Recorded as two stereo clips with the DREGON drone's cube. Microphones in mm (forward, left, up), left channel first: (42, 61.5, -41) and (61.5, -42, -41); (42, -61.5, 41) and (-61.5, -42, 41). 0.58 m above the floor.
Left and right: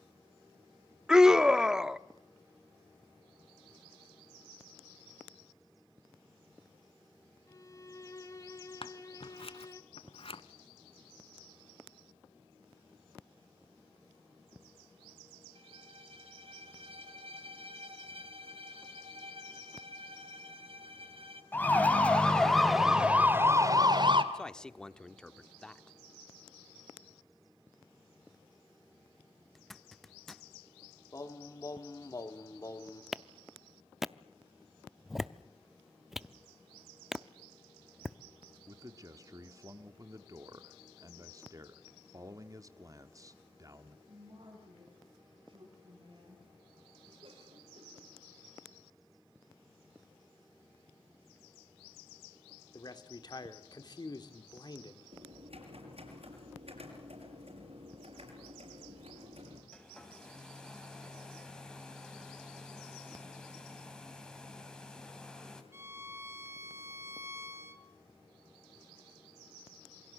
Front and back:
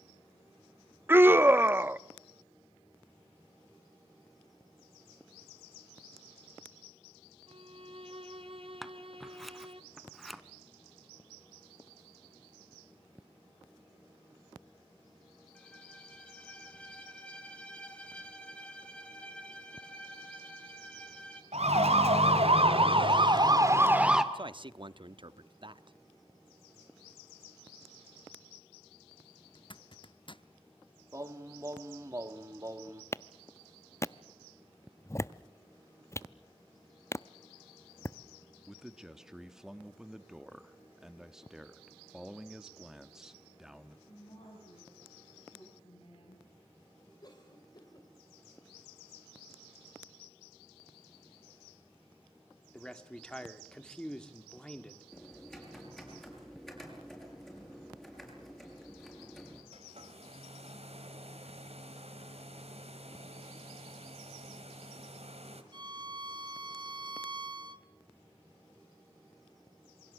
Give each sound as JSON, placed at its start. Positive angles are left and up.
{"t": 1.1, "sound": "a scream", "azimuth_deg": -150, "distance_m": 0.6}
{"t": 7.5, "sound": "a violin", "azimuth_deg": 155, "distance_m": 1.5}
{"t": 8.8, "sound": "scissors", "azimuth_deg": 80, "distance_m": 0.9}
{"t": 15.6, "sound": "a violin", "azimuth_deg": -90, "distance_m": 2.0}
{"t": 21.5, "sound": "a siren", "azimuth_deg": 170, "distance_m": 3.0}
{"t": 24.3, "sound": "a man speaking", "azimuth_deg": 180, "distance_m": 0.9}
{"t": 29.6, "sound": "a zipper", "azimuth_deg": 15, "distance_m": 0.7}
{"t": 31.1, "sound": "singing", "azimuth_deg": 130, "distance_m": 1.4}
{"t": 33.1, "sound": "a clap", "azimuth_deg": 0, "distance_m": 0.5}
{"t": 38.7, "sound": "a man speaking", "azimuth_deg": -105, "distance_m": 1.0}
{"t": 44.1, "sound": "a woman speaking", "azimuth_deg": -40, "distance_m": 6.5}
{"t": 47.2, "sound": "a cough", "azimuth_deg": -60, "distance_m": 3.0}
{"t": 52.7, "sound": "a man speaking", "azimuth_deg": 70, "distance_m": 1.6}
{"t": 55.1, "sound": "typing on a keyboard", "azimuth_deg": -95, "distance_m": 6.0}
{"t": 59.7, "sound": "a hair dryer", "azimuth_deg": -175, "distance_m": 2.5}
{"t": 65.7, "sound": "a violin", "azimuth_deg": -145, "distance_m": 1.1}